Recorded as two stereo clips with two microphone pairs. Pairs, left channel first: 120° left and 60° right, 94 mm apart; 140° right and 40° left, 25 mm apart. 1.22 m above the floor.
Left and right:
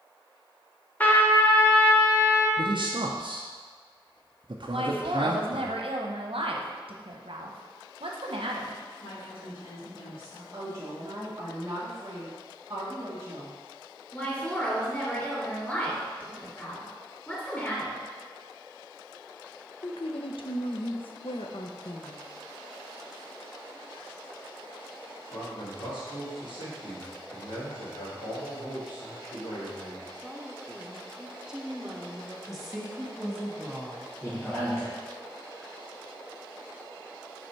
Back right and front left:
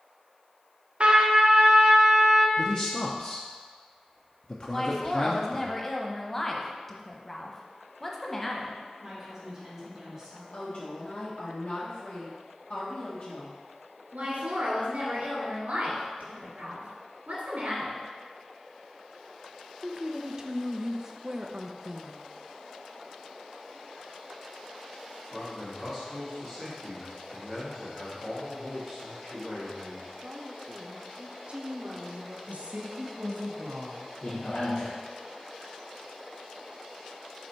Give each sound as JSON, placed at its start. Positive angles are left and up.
{"t": 1.0, "sound": "a trumpet", "azimuth_deg": 50, "distance_m": 0.8}
{"t": 2.6, "sound": "a man speaking", "azimuth_deg": -90, "distance_m": 0.5}
{"t": 4.7, "sound": "a woman speaking", "azimuth_deg": -65, "distance_m": 0.9}
{"t": 9.0, "sound": "a woman speaking", "azimuth_deg": 120, "distance_m": 2.5}
{"t": 10.5, "sound": "a woman speaking", "azimuth_deg": -120, "distance_m": 1.3}
{"t": 14.1, "sound": "a woman speaking", "azimuth_deg": 50, "distance_m": 2.0}
{"t": 19.8, "sound": "a woman speaking", "azimuth_deg": 105, "distance_m": 0.5}
{"t": 25.3, "sound": "a man speaking", "azimuth_deg": 135, "distance_m": 2.5}
{"t": 30.2, "sound": "a woman speaking", "azimuth_deg": 15, "distance_m": 0.7}
{"t": 32.5, "sound": "a woman speaking", "azimuth_deg": 30, "distance_m": 1.2}
{"t": 34.2, "sound": "a man speaking", "azimuth_deg": -175, "distance_m": 1.3}